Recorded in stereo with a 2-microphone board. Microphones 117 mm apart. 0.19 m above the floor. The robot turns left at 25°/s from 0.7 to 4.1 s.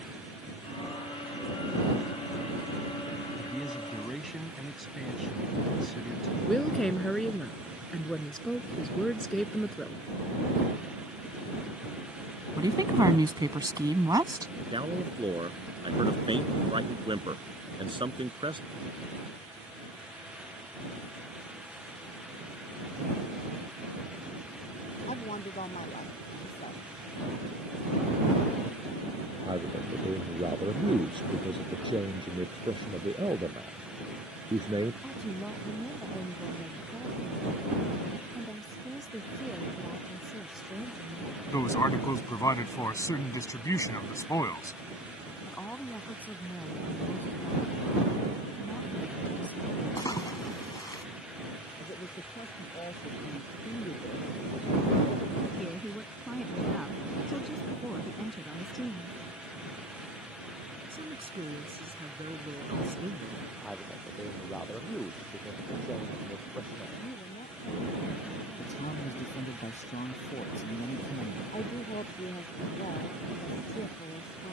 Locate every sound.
3.4 s a man speaking: 10° right (ahead or behind); by 6.4 s centre (ahead or behind)
6.5 s a woman speaking: 5° left (ahead or behind)
12.6 s a woman speaking: 35° right (ahead or behind)
14.7 s a man speaking: 50° right (ahead or behind)
25.1 s a woman speaking: 75° left (ahead or behind)
29.4 s a man speaking: 45° right (ahead or behind)
35.0 s a woman speaking: 5° right (ahead or behind)
41.5 s a man speaking: 30° left (ahead or behind)
45.5 s a woman speaking: 15° left (ahead or behind)
50.0 s a splash: 35° left (ahead or behind)
51.8 s a woman speaking: 55° left (ahead or behind)
55.6 s a woman speaking: centre (ahead or behind)
60.9 s a man speaking: 55° right (ahead or behind)
63.6 s a man speaking: 5° left (ahead or behind)
67.0 s a woman speaking: 70° left (ahead or behind)
68.6 s a man speaking: 80° left
71.5 s a woman speaking: 75° left (ahead or behind)